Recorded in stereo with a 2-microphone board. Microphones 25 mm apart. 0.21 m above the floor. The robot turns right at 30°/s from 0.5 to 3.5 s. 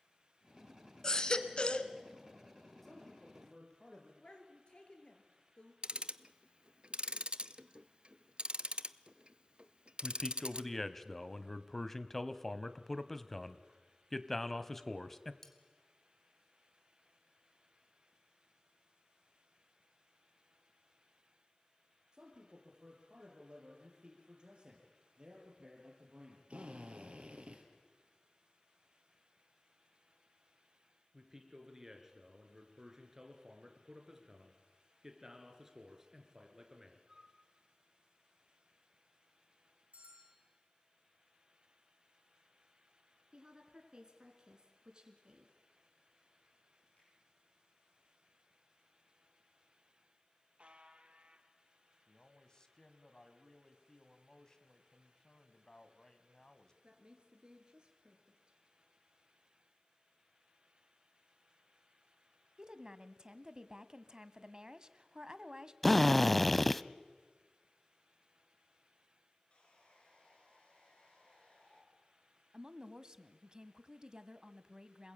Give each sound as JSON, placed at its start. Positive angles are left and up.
{"t": 1.0, "sound": "a baby crying", "side_deg": 30, "distance_m": 1.1}
{"t": 2.8, "sound": "a man speaking", "side_deg": 10, "distance_m": 5.5}
{"t": 4.2, "sound": "a woman speaking", "side_deg": 45, "distance_m": 3.5}
{"t": 5.8, "sound": "ticking", "side_deg": -45, "distance_m": 0.5}
{"t": 10.0, "sound": "a man speaking", "side_deg": 15, "distance_m": 0.9}
{"t": 15.4, "sound": "cutlery clinking", "side_deg": 15, "distance_m": 2.0}
{"t": 22.1, "sound": "a man speaking", "side_deg": -35, "distance_m": 6.0}
{"t": 26.5, "sound": "a drill", "side_deg": -55, "distance_m": 4.0}
{"t": 31.1, "sound": "a man speaking", "side_deg": -15, "distance_m": 3.5}
{"t": 37.1, "sound": "a flute", "side_deg": -25, "distance_m": 9.0}
{"t": 39.9, "sound": "a bell", "side_deg": -60, "distance_m": 6.5}
{"t": 43.3, "sound": "a woman speaking", "side_deg": -35, "distance_m": 3.0}
{"t": 47.0, "sound": "a finger snap", "side_deg": 80, "distance_m": 8.5}
{"t": 50.6, "sound": "a buzzer", "side_deg": -50, "distance_m": 2.0}
{"t": 52.1, "sound": "a man speaking", "side_deg": 30, "distance_m": 1.8}
{"t": 56.8, "sound": "a woman speaking", "side_deg": -35, "distance_m": 4.0}
{"t": 62.6, "sound": "a woman speaking", "side_deg": -30, "distance_m": 1.1}
{"t": 65.8, "sound": "a drill", "side_deg": 10, "distance_m": 0.5}
{"t": 69.5, "sound": "sawing", "side_deg": 50, "distance_m": 4.0}
{"t": 72.5, "sound": "a woman speaking", "side_deg": -30, "distance_m": 1.0}